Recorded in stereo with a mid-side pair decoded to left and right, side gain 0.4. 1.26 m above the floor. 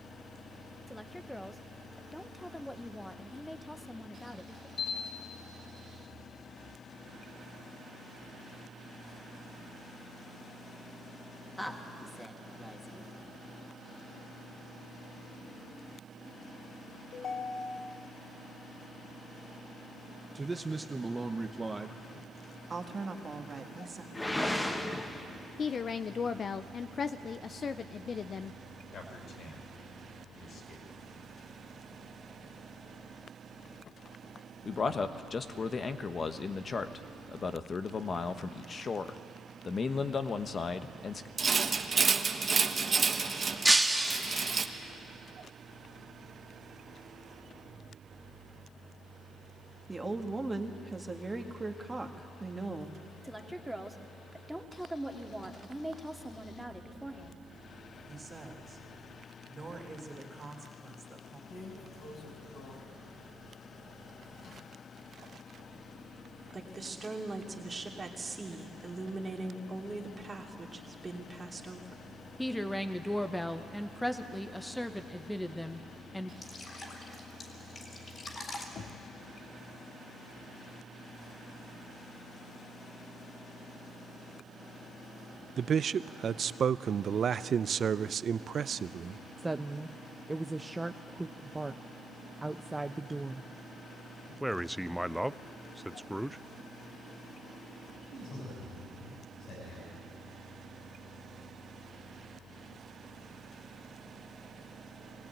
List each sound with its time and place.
0.9 s a woman speaking: 10° left, 1.2 m
4.8 s a chime: 65° left, 4 m
11.6 s a woman speaking: 10° left, 2.5 m
17.1 s a ringtone: 65° left, 3.5 m
20.4 s a man speaking: 20° right, 1.1 m
22.7 s a woman speaking: 40° right, 2.0 m
24.1 s a whoosh: 15° left, 1.7 m
25.6 s a woman speaking: 50° left, 0.6 m
28.9 s a man speaking: 60° left, 4.5 m
34.6 s a man speaking: 45° left, 1.2 m
41.4 s a rattle: 40° right, 1.1 m
43.6 s breaking glass: 10° right, 1.4 m
49.9 s a woman speaking: 20° right, 2 m
53.2 s a woman speaking: straight ahead, 2.5 m
58.1 s a woman speaking: 35° right, 3.5 m
61.5 s a drawer: 70° left, 4.5 m
66.5 s a woman speaking: 25° right, 3 m
72.4 s a woman speaking: 10° left, 1.3 m
76.4 s dripping: 50° left, 3.5 m
78.8 s knocking: 60° left, 2.5 m
85.6 s a man speaking: 55° right, 0.5 m
89.4 s a woman speaking: 15° right, 0.6 m
94.4 s a man speaking: straight ahead, 0.5 m
98.1 s a man speaking: 70° left, 6 m